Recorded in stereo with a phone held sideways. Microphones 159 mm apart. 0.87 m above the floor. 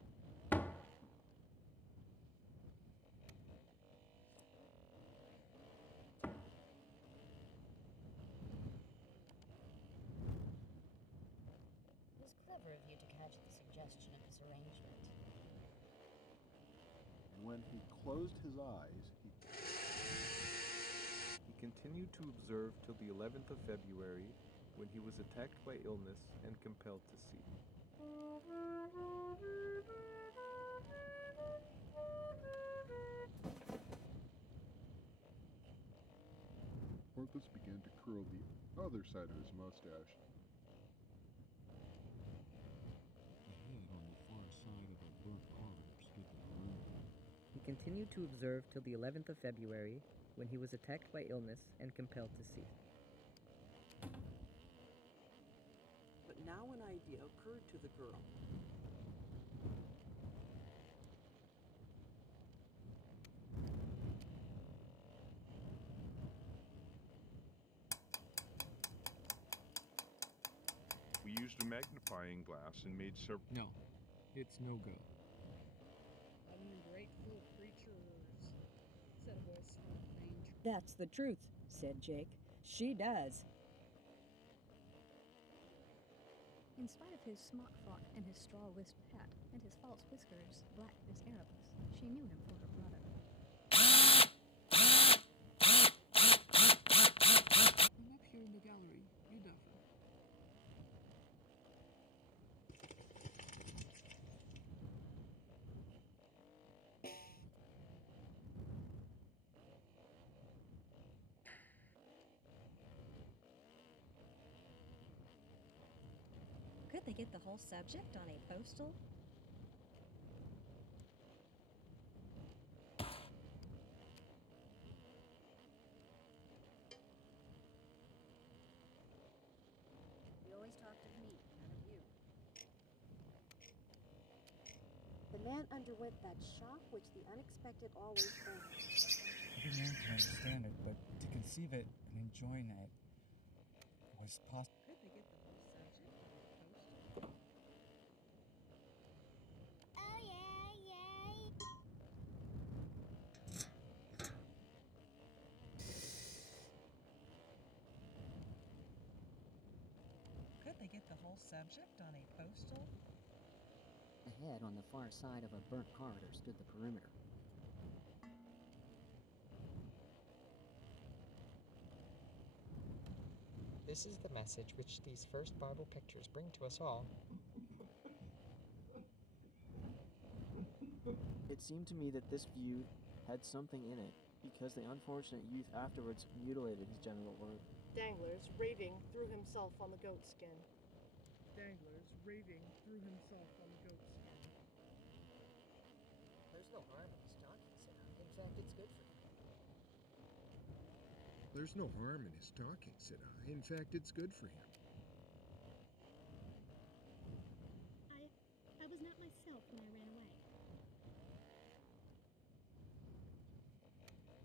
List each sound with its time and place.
0.5 s a door slam: 10° left (ahead or behind)
12.2 s a woman speaking: 50° left (ahead or behind)
17.3 s a man speaking: 25° left (ahead or behind)
19.4 s a blender: 75° left (ahead or behind)
21.5 s a man speaking: 15° right (ahead or behind)
28.0 s a flute: 10° left (ahead or behind)
33.4 s crumpling: 5° right (ahead or behind)
37.2 s a man speaking: 10° right (ahead or behind)
43.5 s a man speaking: 50° left (ahead or behind)
47.5 s a man speaking: 15° right (ahead or behind)
54.0 s a cupboard door: 10° right (ahead or behind)
56.3 s a woman speaking: 15° right (ahead or behind)
67.9 s ticking: 20° left (ahead or behind)
71.2 s a man speaking: 5° left (ahead or behind)
73.5 s a man speaking: 70° left (ahead or behind)
76.5 s a woman speaking: 75° left (ahead or behind)
80.6 s a woman speaking: 45° right (ahead or behind)
86.8 s a woman speaking: centre (ahead or behind)
93.7 s a drill: 35° left (ahead or behind)
98.0 s a woman speaking: 80° left
102.7 s crumpling: 55° left (ahead or behind)
107.0 s a snare drum: 70° left (ahead or behind)
111.5 s a clap: 10° left (ahead or behind)
116.8 s a woman speaking: 60° right (ahead or behind)
123.0 s a gunshot: 35° left (ahead or behind)
126.9 s a cowbell: 5° left (ahead or behind)
130.4 s a woman speaking: centre (ahead or behind)
132.6 s ticking: 65° left (ahead or behind)
135.3 s a woman speaking: 30° left (ahead or behind)
138.2 s a bird: 15° right (ahead or behind)
139.6 s a man speaking: 55° left (ahead or behind)
144.8 s a woman speaking: 70° left (ahead or behind)
147.1 s a squeak: 40° right (ahead or behind)
150.0 s singing: 40° left (ahead or behind)
151.6 s a cowbell: 15° left (ahead or behind)
153.3 s a cupboard door: centre (ahead or behind)
155.8 s breathing: 80° left
160.6 s a woman speaking: 75° left (ahead or behind)
164.2 s a man speaking: 25° left (ahead or behind)
168.2 s dishes clattering: 5° right (ahead or behind)
173.9 s a man speaking: 45° left (ahead or behind)
177.3 s laughter: 55° right (ahead or behind)
181.5 s a man speaking: 30° left (ahead or behind)
187.9 s a woman speaking: 60° left (ahead or behind)
191.6 s a woman speaking: 80° left
196.5 s a man speaking: 30° right (ahead or behind)
201.5 s a man speaking: 70° left (ahead or behind)
208.1 s a woman speaking: 45° left (ahead or behind)